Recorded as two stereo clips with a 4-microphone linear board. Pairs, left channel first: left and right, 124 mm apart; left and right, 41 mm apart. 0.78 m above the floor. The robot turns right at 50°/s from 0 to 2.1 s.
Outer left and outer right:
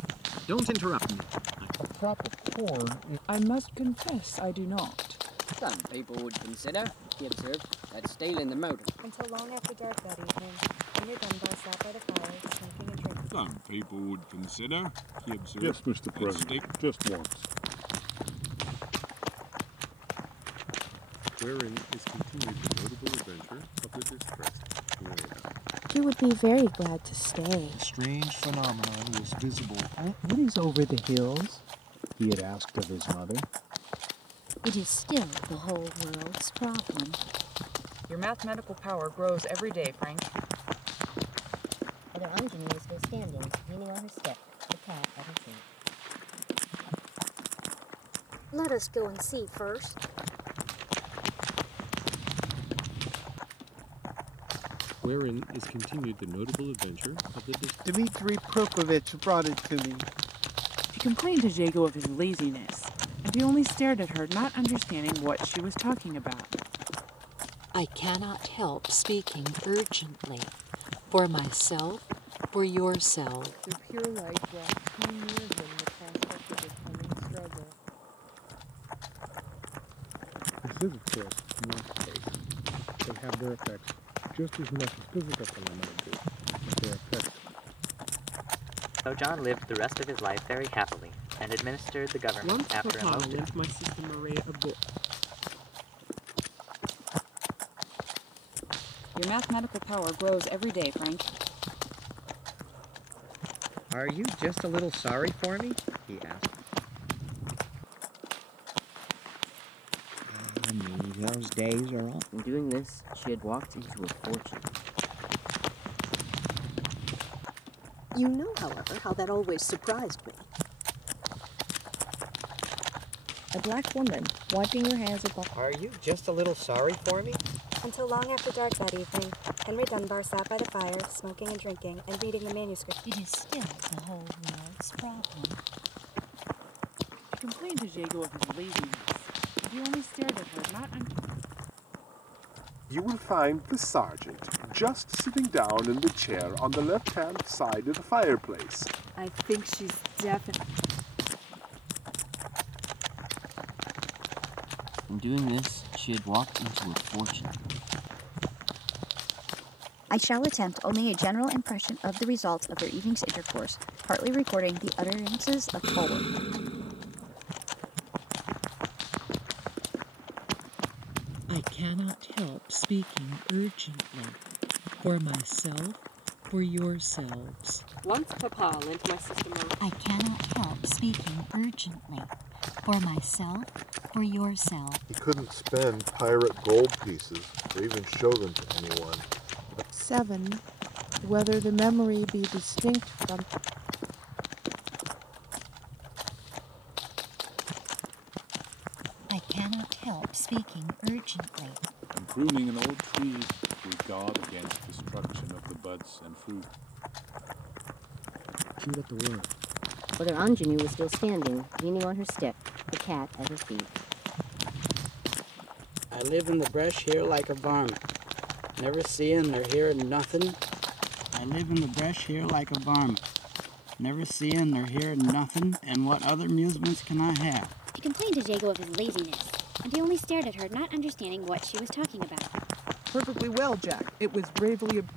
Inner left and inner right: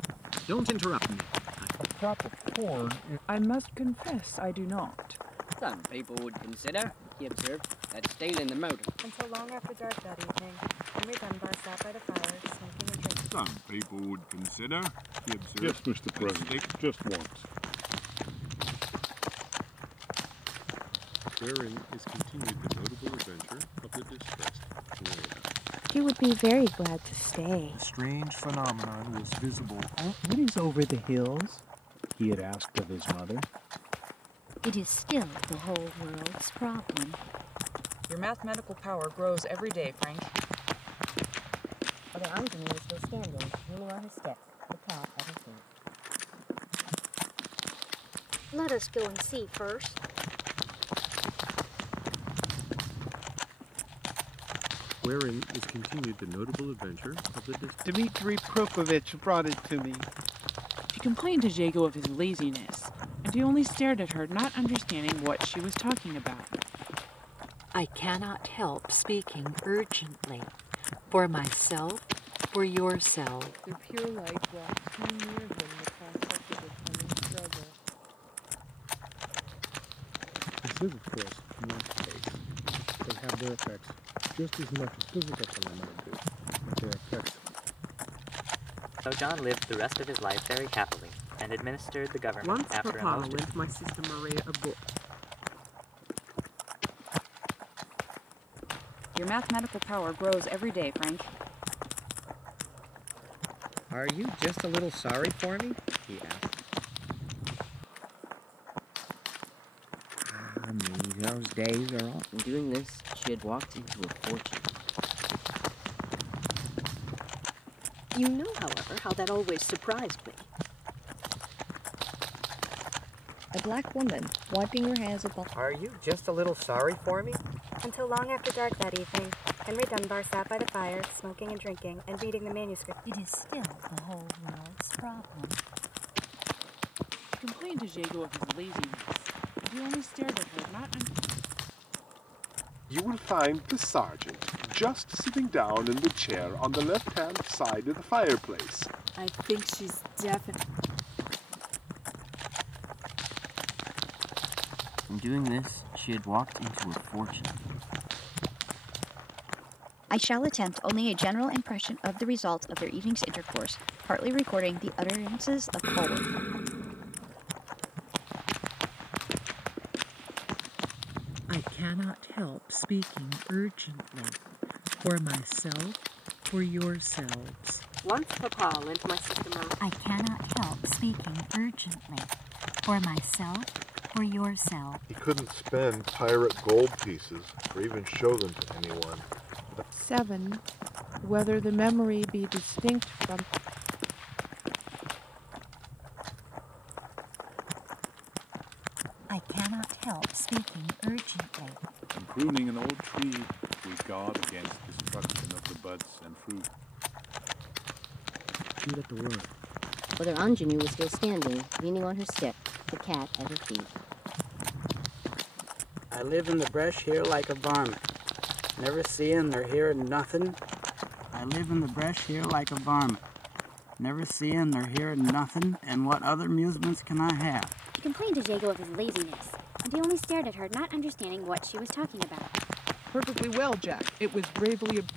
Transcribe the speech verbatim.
Don't interrupt me. The crop of corn is... I must confess I do not. Some people would consider, he observed, that stealing the motive. Until long after dark that evening, Henry Dunbar sat by the fire, smoking a pipe. Some people would consider, he observed. Yes, Mister President, just once. Wherein is continued the notable adventure of the distressed Helena. He would be very glad to stay. A strange phenomenon was visible. What is over the hills? He had asked of his mother. It is still the whole world's problem. Your mathematical power grows every day, Frank. Other engineers were standing, ruler on his step, the cat at his feet. Let us go and see first. Wherein is continued the notable adventure of the... Dmitri Prokofiev brought it to me. She complained to Jago of his laziness, and he only stared at her, not understanding what she was talking about. I cannot help speaking urgently. For myself, for yourself. The pure light brought too near him the prospect of a coming struggle. This is, of course, not the case. They have their effects just as much as physical phenomena do, but their effects. So John lived the rest of his life very happily, and administered the government Once after a most... Once my sister Maria a book. Your mathematical power grows every day, Frank. Are you just a little sorry for me? He asked. Ah, me, those days are all... In doing this, she had walked into a fortune. You know, however, how that always surprised me. A black woman, wiping her hands with the... Are you just a little sorry for me? Until long after dark that evening, Henry Dunbar sat by the fire, smoking and drinking, and reading the manuscript. It is still the whole world's problem. She complained to Jago of his laziness, and he only stared at her, not under... You will find the sergeant just sitting down in the chair on the left-hand side of the fireplace. I think she's definitely... In doing this, she had walked into a fortune. I shall attempt only a general impression of the results of their evening's intercourse, partly recording the utterances of Polwarth. I cannot help speaking urgently. For myself, for yourselves. Once Papa lent my sister Maria. I cannot help speaking urgently. For myself, for yourself. He couldn't spend pirate gold pieces, or even show them to anyone. Seven, whether the memory be distinct from... I cannot help speaking urgently. In pruning an old tree, we guard against destruction of the buds and fruit. Shoot at the word. Whether Anjanou was still standing, leaning on her stick, the cat at his feet. I live in the brush here like a varmint. Never seeing nor hearing nothing. I live in the brush here like a varmint. Never seeing nor hearing nothing, and what other amusements can I have? He complained to Jago of his laziness, and he only stared at her, not understanding what she was talking about. Perfectly well, Jack. It was bravely...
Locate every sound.
0.5 s a man speaking: 170° left; by 1.7 s 125° right
1.8 s a man speaking: 45° left (ahead or behind); by 3.2 s 60° left (ahead or behind)
3.3 s a woman speaking: 45° left (ahead or behind)
5.6 s a man speaking: 35° left (ahead or behind)
9.0 s a woman speaking: 55° right (ahead or behind)
13.3 s a man speaking: 60° left (ahead or behind)
15.6 s a man speaking: 35° left (ahead or behind)
21.4 s a man speaking: 20° left (ahead or behind)
25.9 s a woman speaking: 35° left (ahead or behind)
27.7 s a man speaking: 80° right
30.2 s a man speaking: 35° right (ahead or behind)
34.6 s a woman speaking: 35° left (ahead or behind)
38.1 s a woman speaking: 10° right (ahead or behind)
42.1 s a woman speaking: 85° right
48.5 s a woman speaking: 25° left (ahead or behind)
55.0 s a man speaking: 70° right (ahead or behind)
57.9 s a man speaking: 30° right (ahead or behind)
60.9 s a woman speaking: 20° left (ahead or behind)
67.7 s a woman speaking: 50° left (ahead or behind)
73.7 s a woman speaking: 25° right (ahead or behind)
80.6 s a man speaking: 10° left (ahead or behind)
89.0 s a man speaking: 5° left (ahead or behind)
92.4 s a woman speaking: 80° right
99.2 s a woman speaking: 50° left (ahead or behind)
103.9 s a man speaking: 5° right (ahead or behind)
110.2 s a man speaking: 60° right (ahead or behind)
112.3 s a man speaking: 20° left (ahead or behind)
118.1 s a woman speaking: 30° left (ahead or behind)
123.5 s a woman speaking: 20° right (ahead or behind)
125.5 s a man speaking: 75° right (ahead or behind)
127.8 s a woman speaking: 45° left (ahead or behind)
133.1 s a woman speaking: 65° left (ahead or behind)
137.3 s a woman speaking: 15° right (ahead or behind)
142.9 s a man speaking: 25° right (ahead or behind)
149.2 s a woman speaking: 10° right (ahead or behind)
155.1 s a man speaking: 50° right (ahead or behind)
160.1 s a woman speaking: 25° left (ahead or behind)
165.8 s an explosion: 50° left (ahead or behind)
171.5 s a woman speaking: 60° right (ahead or behind)
178.0 s a woman speaking: 65° left (ahead or behind)
179.8 s a woman speaking: 55° left (ahead or behind)
185.1 s a man speaking: 35° right (ahead or behind)
189.9 s a woman speaking: 35° right (ahead or behind)
199.3 s a woman speaking: 80° right
202.1 s a man speaking: 45° right (ahead or behind)
208.8 s a man speaking: 40° right (ahead or behind)
210.2 s a woman speaking: 15° right (ahead or behind)
216.1 s a man speaking: 75° right (ahead or behind)
221.3 s a man speaking: 80° left
227.9 s a woman speaking: 70° right (ahead or behind)
233.1 s a woman speaking: 25° right (ahead or behind)